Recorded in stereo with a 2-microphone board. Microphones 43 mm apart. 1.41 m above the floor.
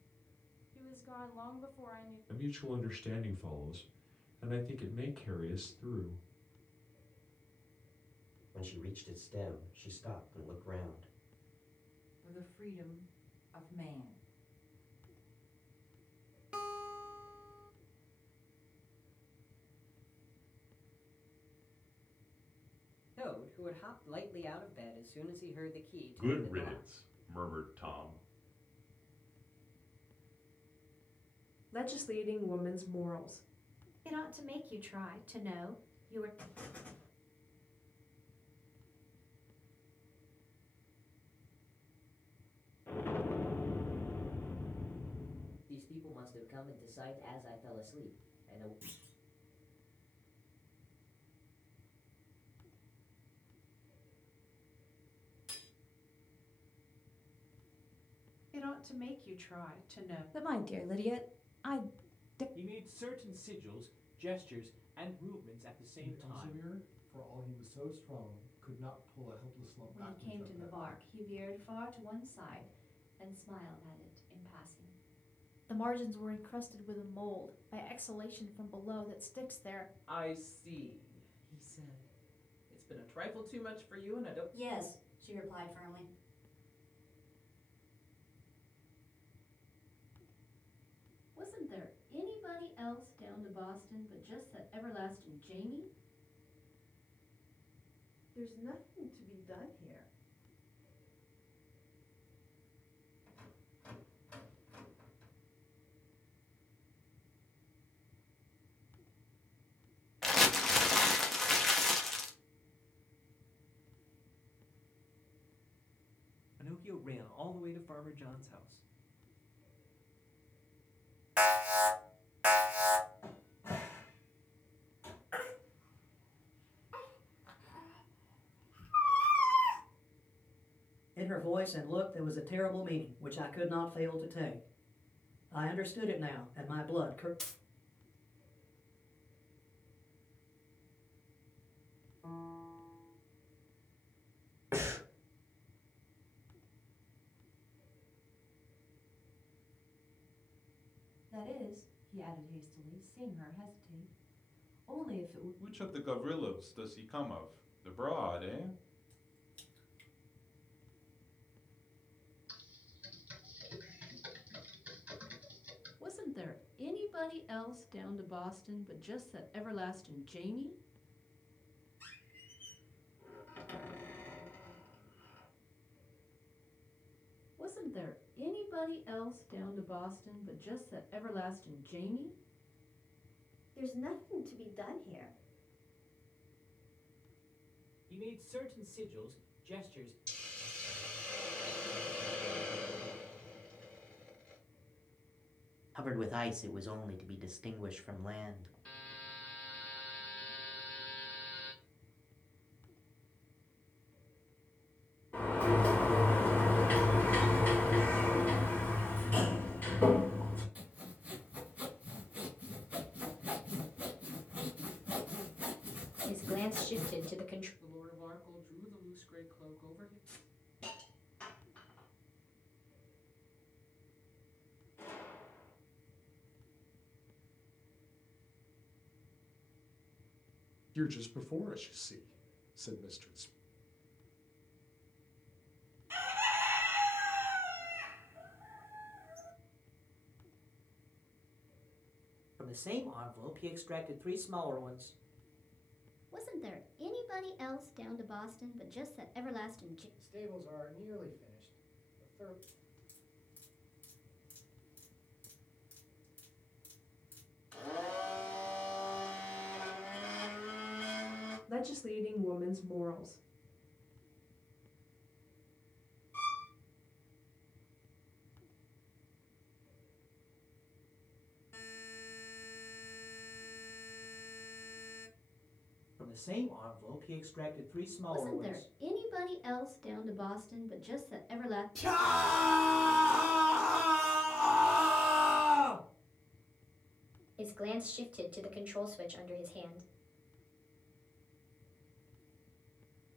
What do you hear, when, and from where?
0.8 s a woman speaking: 45° left (ahead or behind), 0.7 m; by 2.2 s 65° left (ahead or behind), 0.7 m
2.3 s a man speaking: 10° left (ahead or behind), 1.6 m
8.5 s a man speaking: 40° left (ahead or behind), 2 m
12.2 s a woman speaking: 60° left (ahead or behind), 1.4 m
16.5 s a guitar: 20° right (ahead or behind), 0.6 m
23.2 s a man speaking: 45° left (ahead or behind), 0.8 m
26.2 s a man speaking: 30° right (ahead or behind), 1.2 m
31.7 s a woman speaking: 35° left (ahead or behind), 0.7 m
34.0 s a woman speaking: 40° right (ahead or behind), 0.9 m
36.4 s an explosion: 30° left (ahead or behind), 1.1 m
42.9 s an explosion: 60° left (ahead or behind), 0.6 m
45.7 s a man speaking: 45° left (ahead or behind), 0.8 m
48.8 s a clunk: 50° right (ahead or behind), 1.0 m
55.5 s cutlery clinking: 10° right (ahead or behind), 0.9 m
58.5 s a woman speaking: 25° left (ahead or behind), 1.1 m
60.3 s a woman speaking: 15° left (ahead or behind), 0.6 m
62.5 s a man speaking: 30° right (ahead or behind), 0.6 m
66.0 s a man speaking: 30° right (ahead or behind), 1.4 m
69.9 s a woman speaking: 35° left (ahead or behind), 2 m
75.7 s a woman speaking: 45° left (ahead or behind), 0.7 m
80.1 s a woman speaking: 20° left (ahead or behind), 0.9 m
84.5 s a woman speaking: 45° left (ahead or behind), 2 m
91.3 s a woman speaking: 35° left (ahead or behind), 2 m
98.3 s a woman speaking: 30° left (ahead or behind), 1.0 m
103.3 s a rattle: 25° left (ahead or behind), 2 m
110.2 s crumpling: 5° left (ahead or behind), 0.7 m
116.6 s a man speaking: 50° left (ahead or behind), 0.7 m
121.4 s an alarm: 30° right (ahead or behind), 1.1 m
123.2 s a cupboard door: 65° left (ahead or behind), 1.0 m
125.3 s a baby crying: 30° left (ahead or behind), 0.8 m
131.2 s a man speaking: 45° left (ahead or behind), 1.1 m
137.4 s a dropped coin: 10° left (ahead or behind), 0.8 m
142.2 s a piano: 35° left (ahead or behind), 0.8 m
144.7 s breathing: 85° right, 0.6 m
151.3 s a woman speaking: 20° right (ahead or behind), 1.6 m
155.6 s a man speaking: centre (ahead or behind), 0.7 m
159.1 s a crack: 30° left (ahead or behind), 1.2 m
162.5 s typing on a keyboard: 35° right (ahead or behind), 1.1 m
166.0 s a woman speaking: 5° left (ahead or behind), 0.7 m
172.0 s a squeak: 55° left (ahead or behind), 1.9 m
177.6 s a woman speaking: 55° left (ahead or behind), 0.9 m
183.8 s a woman speaking: 25° left (ahead or behind), 1.2 m
188.1 s a man speaking: 5° right (ahead or behind), 1.5 m
190.3 s a hiss: 20° left (ahead or behind), 1.8 m
195.9 s a man speaking: 20° right (ahead or behind), 0.8 m
198.8 s a buzzer: 25° left (ahead or behind), 1.3 m
205.3 s a sliding door: 50° left (ahead or behind), 2.0 m
210.8 s sawing: 30° right (ahead or behind), 1.5 m
216.3 s a woman speaking: 25° left (ahead or behind), 1.7 m
217.8 s a woman speaking: 40° left (ahead or behind), 2 m
220.3 s a hiss: 25° left (ahead or behind), 1.2 m
225.0 s a gunshot: 65° left (ahead or behind), 0.9 m
230.9 s a man speaking: 5° left (ahead or behind), 0.7 m
236.1 s a bird: 60° right (ahead or behind), 0.6 m
242.6 s a man speaking: 50° right (ahead or behind), 0.7 m
246.3 s a woman speaking: 5° right (ahead or behind), 0.6 m
250.2 s a man speaking: 10° right (ahead or behind), 1.6 m
252.6 s dripping: 45° left (ahead or behind), 2 m
257.7 s a blender: 25° left (ahead or behind), 2 m
261.7 s a woman speaking: 15° left (ahead or behind), 0.9 m
266.3 s a violin: 50° left (ahead or behind), 0.9 m
271.7 s a buzzer: 65° left (ahead or behind), 0.6 m
276.2 s a man speaking: 60° left (ahead or behind), 1.0 m
278.3 s a woman speaking: centre (ahead or behind), 1.0 m
281.9 s a scream: 5° left (ahead or behind), 1.1 m
287.6 s a woman speaking: 25° right (ahead or behind), 1.3 m